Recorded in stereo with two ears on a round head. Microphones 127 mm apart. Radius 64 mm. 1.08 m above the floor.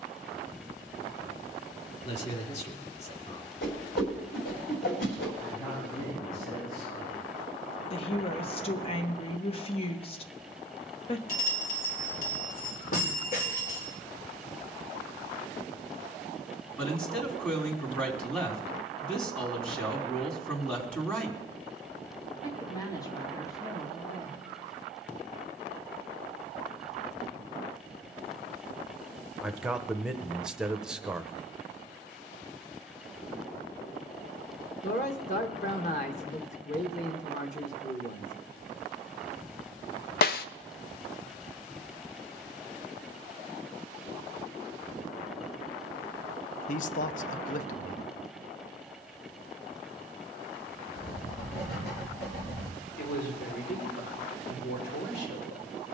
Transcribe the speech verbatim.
那些人球比赛。The hero, still angry, refused. But But instead of coiling from right to left, this olive shell rolls from left to right. Quick management will flow away. I've got the mitten instead of the scarf. Dora's dark brown eyes looked gravely into Marjorie's blue ones. These thoughts uplifted me. It was very dignified before Tori showed up.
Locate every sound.
2.0 s a man speaking: 45° left (ahead or behind), 2.5 m
3.6 s a whoosh: 75° left (ahead or behind), 3 m
5.4 s a man speaking: 60° left (ahead or behind), 9.5 m
7.9 s a woman speaking: 45° left (ahead or behind), 1.1 m
11.3 s a bell: 65° left (ahead or behind), 3.5 m
16.8 s a man speaking: 10° left (ahead or behind), 3 m
22.4 s a woman speaking: 25° left (ahead or behind), 2.5 m
29.4 s a man speaking: 5° right (ahead or behind), 0.7 m
34.8 s a man speaking: 55° left (ahead or behind), 1.4 m
40.2 s a snare drum: 65° left (ahead or behind), 0.5 m
46.7 s a man speaking: 60° left (ahead or behind), 0.5 m
51.0 s writing: 85° left, 6 m
53.0 s a man speaking: 80° left, 3.5 m